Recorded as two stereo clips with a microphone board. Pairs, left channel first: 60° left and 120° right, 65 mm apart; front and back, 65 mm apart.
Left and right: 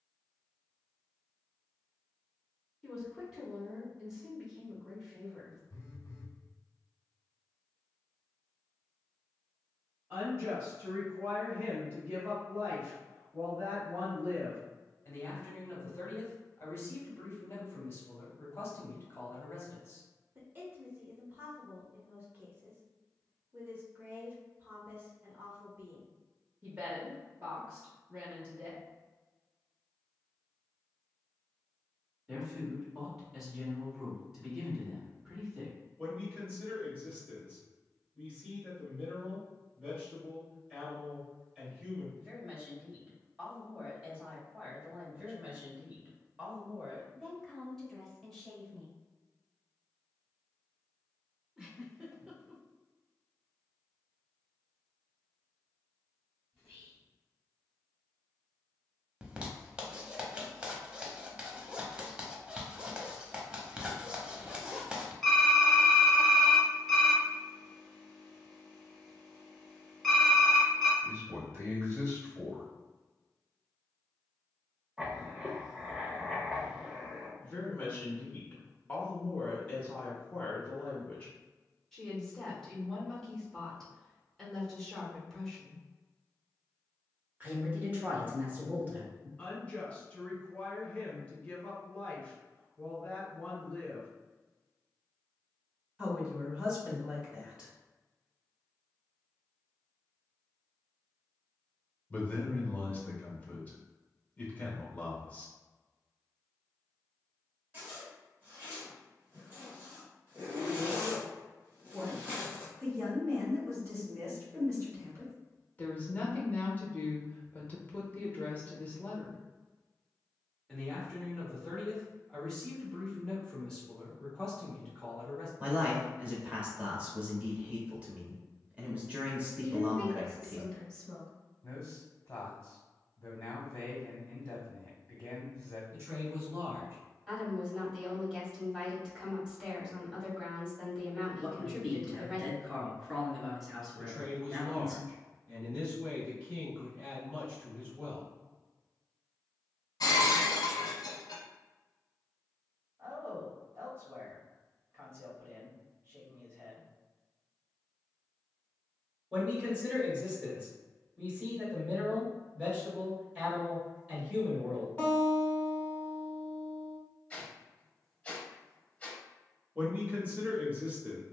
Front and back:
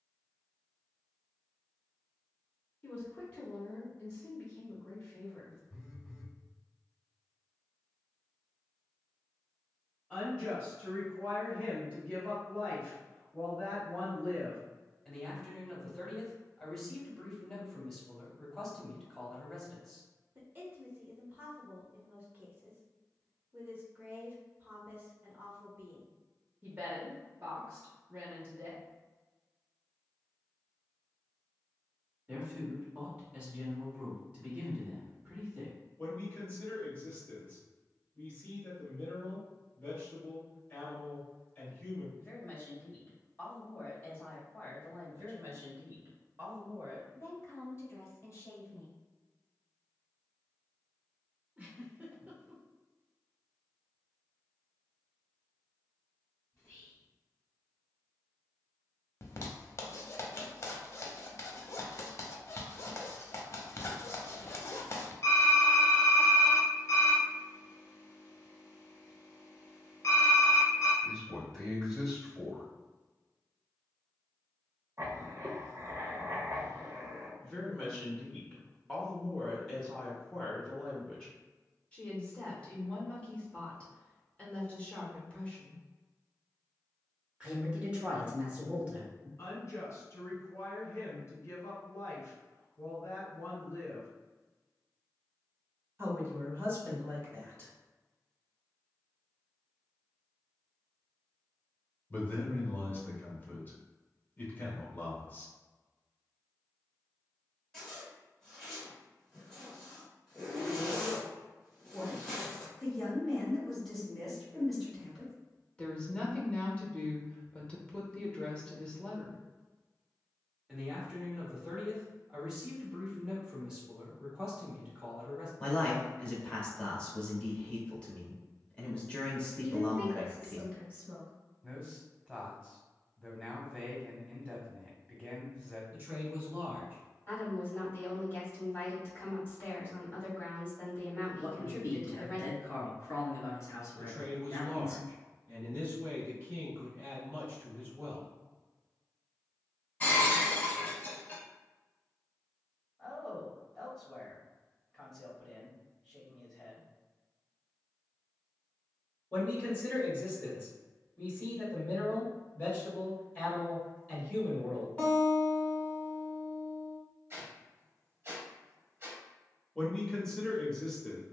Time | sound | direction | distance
2.8 | a woman speaking | 35° right | 0.8 m
5.7 | a phone buzzing | 95° left | 0.8 m
10.1 | a woman speaking | 70° right | 1.5 m
15.1 | a man speaking | 85° left | 1.3 m
20.4 | a woman speaking | 145° right | 0.9 m
26.6 | a woman speaking | 150° right | 0.8 m
32.3 | a man speaking | 170° left | 1.4 m
36.0 | a man speaking | 55° right | 1.8 m
42.2 | a woman speaking | 55° right | 1.9 m
45.1 | a woman speaking | 175° right | 1.3 m
47.1 | a woman speaking | 25° right | 1.3 m
51.6 | a giggle | straight behind | 0.8 m
56.5 | whispering | 60° right | 1.5 m
59.2 | a zipper | 45° right | 0.6 m
65.2 | typing on a keyboard | 35° right | 1.8 m
71.0 | a man speaking | 80° right | 1.9 m
75.0 | writing | 170° left | 0.7 m
77.4 | a woman speaking | 60° left | 0.8 m
81.9 | a woman speaking | 10° right | 1.0 m
87.4 | a man speaking | 130° right | 0.9 m
89.4 | a woman speaking | 5° right | 1.1 m
96.0 | a woman speaking | 175° left | 1.8 m
102.1 | a man speaking | 20° left | 0.9 m
107.7 | a zipper | 75° right | 1.7 m
111.9 | a woman speaking | 85° right | 1.9 m
115.8 | a woman speaking | 45° left | 0.9 m
120.7 | a man speaking | 115° left | 1.3 m
125.6 | a man speaking | 65° right | 1.0 m
129.6 | a woman speaking | 130° left | 0.9 m
131.6 | a man speaking | 100° left | 1.3 m
135.9 | a man speaking | 135° right | 1.3 m
137.3 | a woman speaking | 45° right | 2.0 m
141.4 | a man speaking | 35° right | 1.9 m
144.0 | a man speaking | 130° left | 1.7 m
150.0 | breaking glass | 65° left | 0.8 m
153.0 | a man speaking | 80° right | 1.9 m
159.3 | a man speaking | 55° right | 1.6 m
165.0 | a guitar | 35° left | 1.4 m
167.3 | a whoosh | 130° left | 0.7 m
169.8 | a man speaking | 75° right | 1.0 m